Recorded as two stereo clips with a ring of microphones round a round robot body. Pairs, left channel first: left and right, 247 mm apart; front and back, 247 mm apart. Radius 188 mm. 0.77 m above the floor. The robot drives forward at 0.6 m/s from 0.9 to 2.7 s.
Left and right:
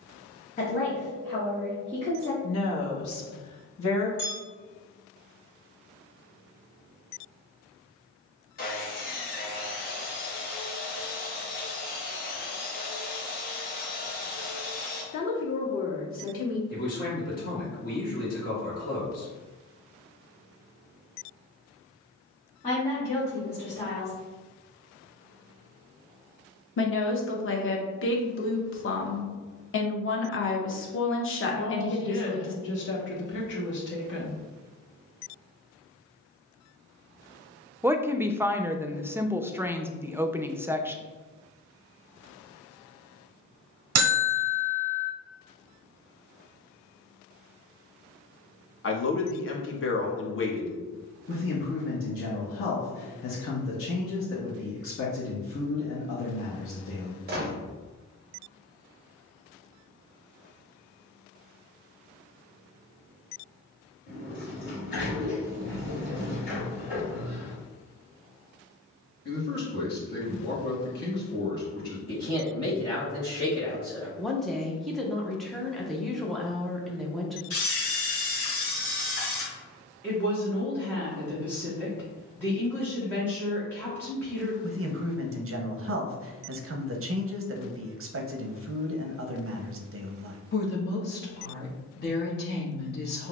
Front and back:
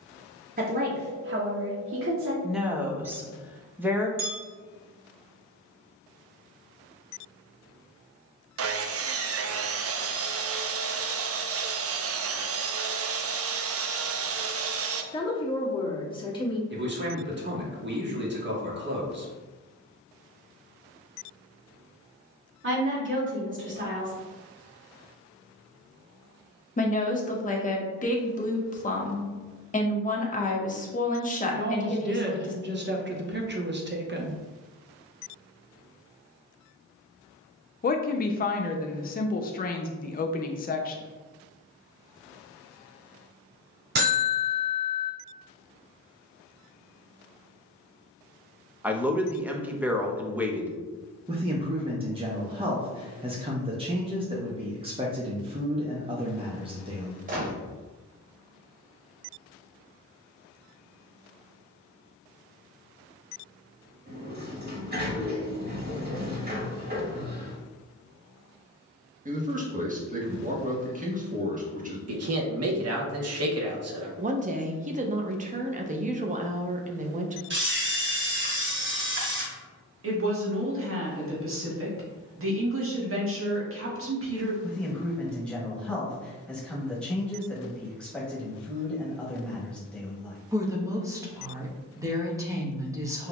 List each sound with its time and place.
0.6 s a woman speaking: 135° left, 0.8 m; by 2.3 s 160° left, 1.5 m
2.4 s a woman speaking: 90° left, 1.1 m; by 4.1 s 100° left, 1.1 m
4.2 s a bell: 170° right, 1.1 m
8.6 s sawing: 145° left, 0.5 m
15.1 s a woman speaking: 70° left, 1.6 m
16.7 s a man speaking: 140° left, 1.6 m
22.6 s a woman speaking: 155° left, 1.7 m
26.8 s a woman speaking: 60° left, 1.1 m
31.5 s a woman speaking: 135° left, 1.0 m
37.8 s a woman speaking: 15° right, 0.5 m
44.0 s a buzzer: 120° right, 1.0 m
48.8 s a man speaking: 95° left, 0.9 m
51.3 s a man speaking: 110° left, 0.9 m
57.3 s a gunshot: 130° right, 0.8 m
64.1 s a sliding door: 130° left, 1.8 m
69.2 s a man speaking: 130° left, 1.3 m
72.1 s a man speaking: 165° left, 1.1 m
74.2 s a woman speaking: straight behind, 0.6 m
77.5 s a camera shutter: 135° left, 1.5 m
80.0 s a woman speaking: 170° left, 1.4 m
84.6 s a man speaking: 85° right, 0.7 m
90.5 s a woman speaking: 105° left, 1.0 m